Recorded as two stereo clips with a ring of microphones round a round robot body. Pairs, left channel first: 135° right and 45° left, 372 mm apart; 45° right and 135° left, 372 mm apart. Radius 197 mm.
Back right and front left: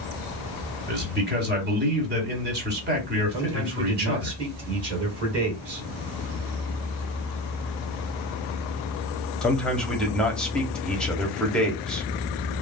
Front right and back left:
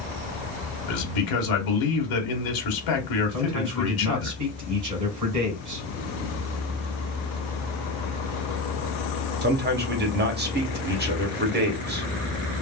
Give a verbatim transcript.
This is because I believe that in this respect we are fitted for each other. Sometimes we did not speak to each other for days. Sometimes we did not speak to each other for days.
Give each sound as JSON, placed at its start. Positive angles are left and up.
{"t": 0.9, "sound": "a man speaking", "azimuth_deg": -20, "distance_m": 1.6}
{"t": 3.3, "sound": "a man speaking", "azimuth_deg": 95, "distance_m": 2.0}
{"t": 9.4, "sound": "a man speaking", "azimuth_deg": 140, "distance_m": 1.0}